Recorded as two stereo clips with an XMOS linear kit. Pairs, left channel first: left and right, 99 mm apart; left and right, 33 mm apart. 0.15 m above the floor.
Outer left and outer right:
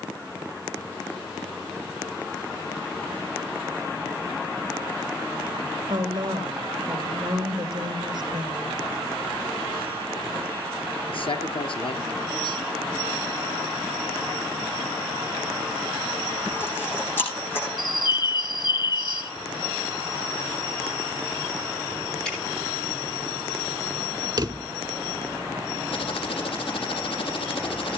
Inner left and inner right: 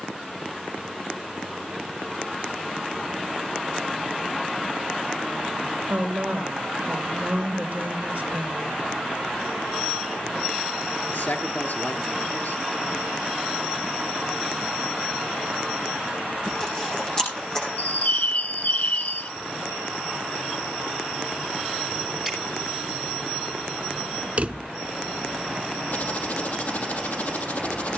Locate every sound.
5.9 s a woman speaking: 45° right (ahead or behind), 2.5 m
11.1 s a man speaking: 65° left (ahead or behind), 2 m
16.5 s chewing: 25° left (ahead or behind), 8.5 m
17.8 s a bird: 50° left (ahead or behind), 0.5 m
22.2 s dripping: 10° left (ahead or behind), 6 m
24.4 s a drawer: 40° right (ahead or behind), 0.9 m
25.9 s typing on a keyboard: 60° left (ahead or behind), 5 m